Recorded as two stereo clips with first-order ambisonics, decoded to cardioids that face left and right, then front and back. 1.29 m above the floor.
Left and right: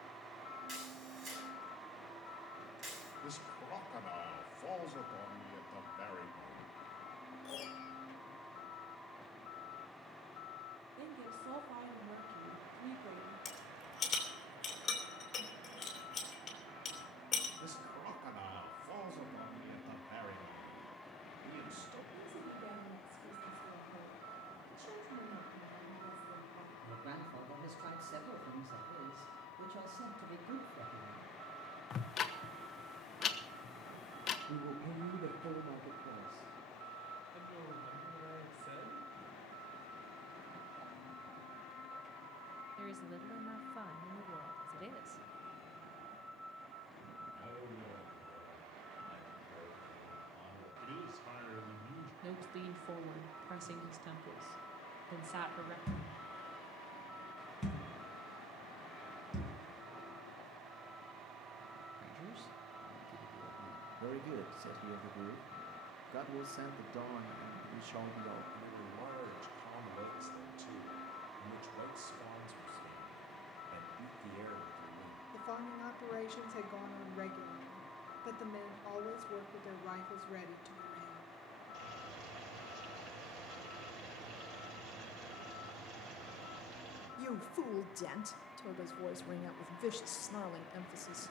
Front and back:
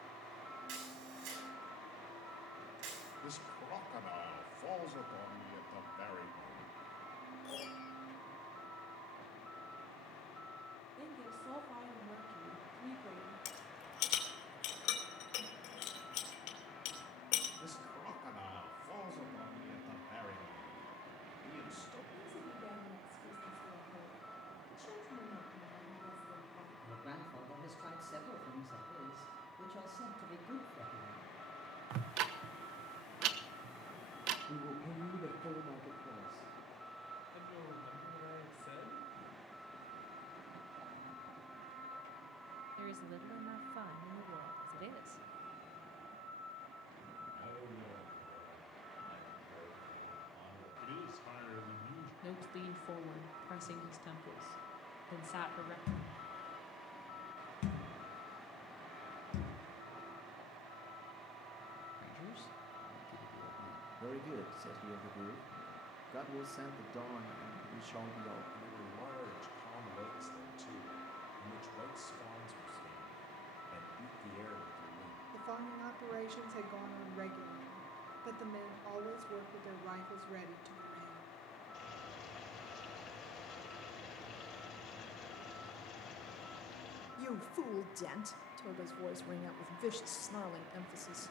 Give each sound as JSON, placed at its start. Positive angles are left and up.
{"t": 0.7, "sound": "a camera shutter", "azimuth_deg": -155, "distance_m": 7.0}
{"t": 3.2, "sound": "a man speaking", "azimuth_deg": 15, "distance_m": 2.5}
{"t": 7.5, "sound": "a piano", "azimuth_deg": 40, "distance_m": 1.2}
{"t": 11.0, "sound": "a woman speaking", "azimuth_deg": -100, "distance_m": 2.5}
{"t": 13.4, "sound": "a rattle", "azimuth_deg": 20, "distance_m": 3.0}
{"t": 17.6, "sound": "a man speaking", "azimuth_deg": -90, "distance_m": 1.9}
{"t": 22.1, "sound": "a woman speaking", "azimuth_deg": -60, "distance_m": 4.0}
{"t": 26.8, "sound": "a man speaking", "azimuth_deg": -85, "distance_m": 2.5}
{"t": 31.9, "sound": "ticking", "azimuth_deg": 150, "distance_m": 1.1}
{"t": 34.5, "sound": "a man speaking", "azimuth_deg": -90, "distance_m": 1.4}
{"t": 37.3, "sound": "a woman speaking", "azimuth_deg": -20, "distance_m": 4.0}
{"t": 42.8, "sound": "a woman speaking", "azimuth_deg": -175, "distance_m": 0.7}
{"t": 47.3, "sound": "a man speaking", "azimuth_deg": -165, "distance_m": 7.0}
{"t": 50.8, "sound": "a man speaking", "azimuth_deg": -30, "distance_m": 3.0}
{"t": 52.2, "sound": "a woman speaking", "azimuth_deg": -50, "distance_m": 1.6}
{"t": 55.9, "sound": "a thud", "azimuth_deg": -10, "distance_m": 4.0}
{"t": 62.0, "sound": "a man speaking", "azimuth_deg": -30, "distance_m": 1.1}
{"t": 64.0, "sound": "a man speaking", "azimuth_deg": -100, "distance_m": 1.3}
{"t": 68.5, "sound": "a man speaking", "azimuth_deg": -75, "distance_m": 2.5}
{"t": 75.3, "sound": "a woman speaking", "azimuth_deg": 140, "distance_m": 1.7}
{"t": 81.7, "sound": "boiling", "azimuth_deg": -45, "distance_m": 7.0}
{"t": 87.2, "sound": "a woman speaking", "azimuth_deg": 50, "distance_m": 1.1}